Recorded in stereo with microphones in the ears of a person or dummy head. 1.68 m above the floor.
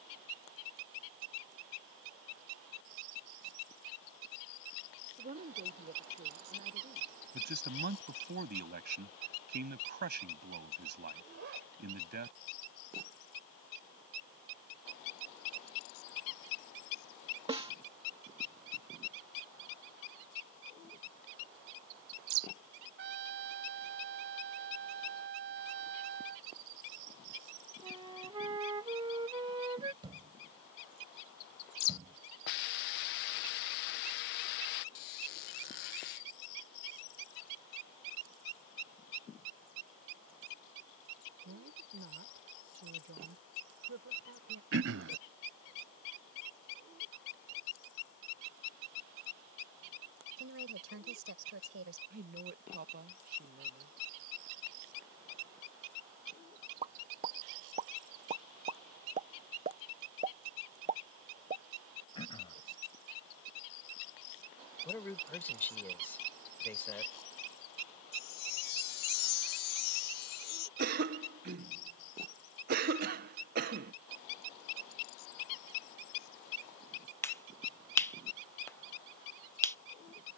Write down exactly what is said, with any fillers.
But just a month before the election came the crushing blow of his life in the death Kinraid had turned his steps towards Haters. I know it, Papa, she murmured. What a rude person she is, they said.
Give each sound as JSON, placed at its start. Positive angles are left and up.
{"t": 5.2, "sound": "a woman speaking", "side_deg": -50}
{"t": 7.3, "sound": "a man speaking", "side_deg": -60}
{"t": 11.3, "sound": "a zipper", "side_deg": -65}
{"t": 17.5, "sound": "a snare drum", "side_deg": -30}
{"t": 23.0, "sound": "a trumpet", "side_deg": -60}
{"t": 27.8, "sound": "a flute", "side_deg": -25}
{"t": 30.0, "sound": "a thud", "side_deg": -25}
{"t": 32.5, "sound": "a hiss", "side_deg": 60}
{"t": 35.0, "sound": "a squeak", "side_deg": 60}
{"t": 41.5, "sound": "a woman speaking", "side_deg": -90}
{"t": 44.7, "sound": "throat clearing", "side_deg": -65}
{"t": 50.4, "sound": "a woman speaking", "side_deg": -85}
{"t": 52.1, "sound": "a woman speaking", "side_deg": -50}
{"t": 56.8, "sound": "a pop", "side_deg": -40}
{"t": 62.1, "sound": "throat clearing", "side_deg": 25}
{"t": 64.8, "sound": "a man speaking", "side_deg": 15}
{"t": 68.1, "sound": "a chime", "side_deg": 55}
{"t": 70.8, "sound": "a cough", "side_deg": -50}
{"t": 77.2, "sound": "a finger snap", "side_deg": 10}